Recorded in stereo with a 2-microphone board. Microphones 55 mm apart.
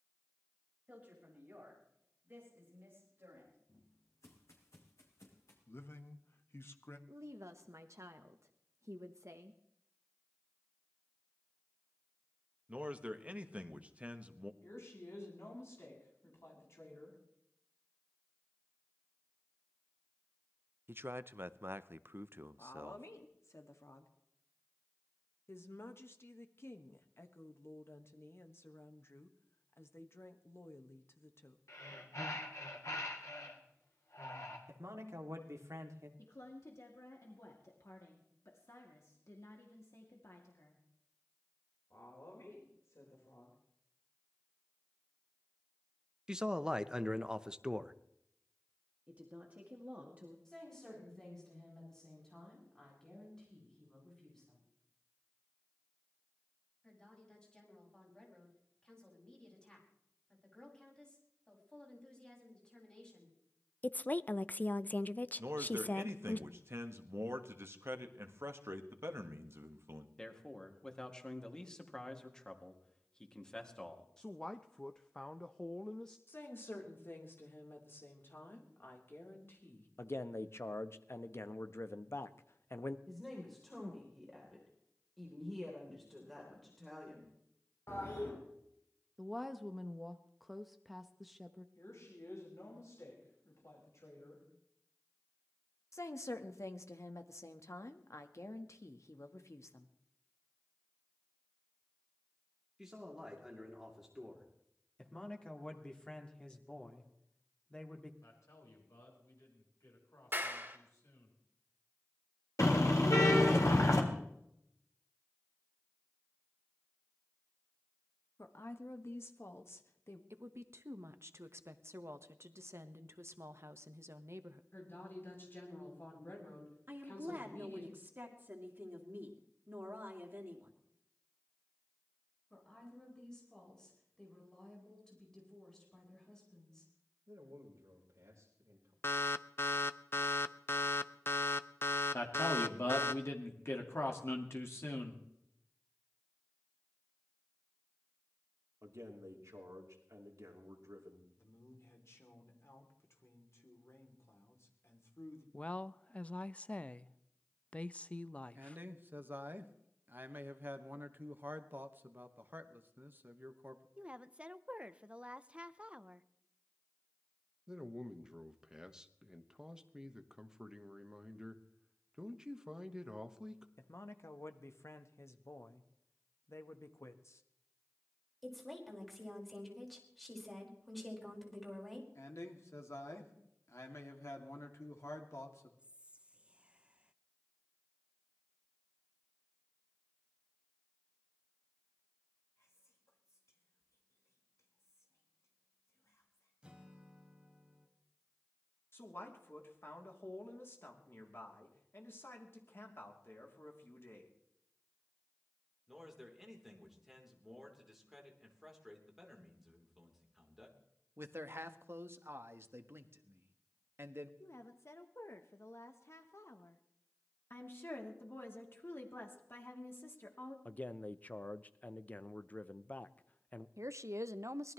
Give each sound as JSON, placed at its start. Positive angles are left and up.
{"t": 0.9, "sound": "a woman speaking", "side_deg": -30, "distance_m": 4.5}
{"t": 3.7, "sound": "footsteps", "side_deg": 70, "distance_m": 3.5}
{"t": 5.7, "sound": "a man speaking", "side_deg": 50, "distance_m": 1.4}
{"t": 7.1, "sound": "a woman speaking", "side_deg": -60, "distance_m": 1.0}
{"t": 12.7, "sound": "a man speaking", "side_deg": -25, "distance_m": 1.3}
{"t": 14.6, "sound": "a woman speaking", "side_deg": 60, "distance_m": 7.5}
{"t": 20.9, "sound": "a man speaking", "side_deg": -45, "distance_m": 0.6}
{"t": 22.6, "sound": "a woman speaking", "side_deg": 70, "distance_m": 2.0}
{"t": 25.5, "sound": "a woman speaking", "side_deg": 50, "distance_m": 1.4}
{"t": 31.7, "sound": "breathing", "side_deg": 80, "distance_m": 3.0}
{"t": 34.7, "sound": "a man speaking", "side_deg": -70, "distance_m": 2.5}
{"t": 36.2, "sound": "a woman speaking", "side_deg": 75, "distance_m": 2.5}
{"t": 41.9, "sound": "a woman speaking", "side_deg": 75, "distance_m": 4.5}
{"t": 46.3, "sound": "a man speaking", "side_deg": -10, "distance_m": 0.7}
{"t": 49.1, "sound": "a woman speaking", "side_deg": -30, "distance_m": 2.0}
{"t": 50.5, "sound": "a woman speaking", "side_deg": 10, "distance_m": 8.5}
{"t": 56.8, "sound": "a woman speaking", "side_deg": 15, "distance_m": 6.0}
{"t": 63.8, "sound": "a woman speaking", "side_deg": 35, "distance_m": 0.5}
{"t": 65.4, "sound": "a man speaking", "side_deg": -55, "distance_m": 1.4}
{"t": 70.2, "sound": "a man speaking", "side_deg": 15, "distance_m": 2.0}
{"t": 74.2, "sound": "a man speaking", "side_deg": 15, "distance_m": 0.7}
{"t": 76.3, "sound": "a woman speaking", "side_deg": 50, "distance_m": 3.5}
{"t": 80.0, "sound": "a man speaking", "side_deg": 55, "distance_m": 0.9}
{"t": 83.1, "sound": "a woman speaking", "side_deg": 5, "distance_m": 3.5}
{"t": 87.9, "sound": "a toilet flushing", "side_deg": 55, "distance_m": 7.5}
{"t": 89.2, "sound": "a woman speaking", "side_deg": 0, "distance_m": 0.8}
{"t": 91.8, "sound": "a woman speaking", "side_deg": 70, "distance_m": 5.5}
{"t": 95.9, "sound": "a woman speaking", "side_deg": 70, "distance_m": 1.4}
{"t": 102.8, "sound": "a man speaking", "side_deg": -5, "distance_m": 2.5}
{"t": 105.0, "sound": "a man speaking", "side_deg": 20, "distance_m": 1.8}
{"t": 108.2, "sound": "a man speaking", "side_deg": 80, "distance_m": 10.0}
{"t": 110.3, "sound": "a clap", "side_deg": -45, "distance_m": 2.5}
{"t": 112.6, "sound": "a car horn", "side_deg": 80, "distance_m": 3.0}
{"t": 118.4, "sound": "a woman speaking", "side_deg": 55, "distance_m": 1.6}
{"t": 120.3, "sound": "a woman speaking", "side_deg": -55, "distance_m": 1.1}
{"t": 124.7, "sound": "a woman speaking", "side_deg": 45, "distance_m": 7.5}
{"t": 126.9, "sound": "a woman speaking", "side_deg": -40, "distance_m": 2.5}
{"t": 132.5, "sound": "a woman speaking", "side_deg": 15, "distance_m": 10.0}
{"t": 137.3, "sound": "a man speaking", "side_deg": -80, "distance_m": 4.0}
{"t": 139.0, "sound": "an alarm", "side_deg": 45, "distance_m": 0.6}
{"t": 142.1, "sound": "a man speaking", "side_deg": 55, "distance_m": 1.8}
{"t": 148.8, "sound": "a man speaking", "side_deg": -75, "distance_m": 3.0}
{"t": 151.4, "sound": "a man speaking", "side_deg": 60, "distance_m": 3.0}
{"t": 155.5, "sound": "a woman speaking", "side_deg": 25, "distance_m": 0.5}
{"t": 158.6, "sound": "a man speaking", "side_deg": -40, "distance_m": 1.3}
{"t": 164.0, "sound": "a woman speaking", "side_deg": -20, "distance_m": 0.7}
{"t": 167.7, "sound": "a man speaking", "side_deg": -10, "distance_m": 1.2}
{"t": 173.8, "sound": "a man speaking", "side_deg": 60, "distance_m": 1.2}
{"t": 178.4, "sound": "a woman speaking", "side_deg": 5, "distance_m": 4.5}
{"t": 182.2, "sound": "a man speaking", "side_deg": 65, "distance_m": 2.5}
{"t": 185.8, "sound": "whispering", "side_deg": -20, "distance_m": 0.5}
{"t": 192.6, "sound": "whispering", "side_deg": 70, "distance_m": 4.5}
{"t": 196.6, "sound": "a guitar", "side_deg": -20, "distance_m": 2.5}
{"t": 198.9, "sound": "a man speaking", "side_deg": 50, "distance_m": 3.0}
{"t": 205.9, "sound": "a man speaking", "side_deg": -5, "distance_m": 3.5}
{"t": 211.2, "sound": "a man speaking", "side_deg": -50, "distance_m": 1.2}
{"t": 214.4, "sound": "a woman speaking", "side_deg": 60, "distance_m": 1.0}
{"t": 217.5, "sound": "a woman speaking", "side_deg": 45, "distance_m": 3.0}
{"t": 220.7, "sound": "a man speaking", "side_deg": 30, "distance_m": 0.6}
{"t": 223.8, "sound": "a woman speaking", "side_deg": -65, "distance_m": 0.6}